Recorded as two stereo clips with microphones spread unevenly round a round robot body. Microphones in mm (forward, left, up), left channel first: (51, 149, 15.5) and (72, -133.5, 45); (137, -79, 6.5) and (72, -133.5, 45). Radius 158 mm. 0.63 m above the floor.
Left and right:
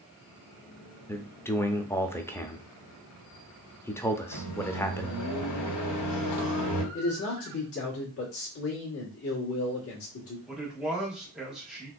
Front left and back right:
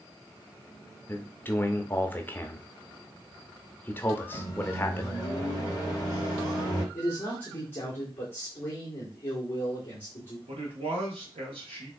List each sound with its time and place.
1.1 s a man speaking: 20° left, 0.7 m
4.3 s a microwave: 105° left, 2.0 m
6.9 s a man speaking: 80° left, 1.6 m
10.5 s a man speaking: straight behind, 1.0 m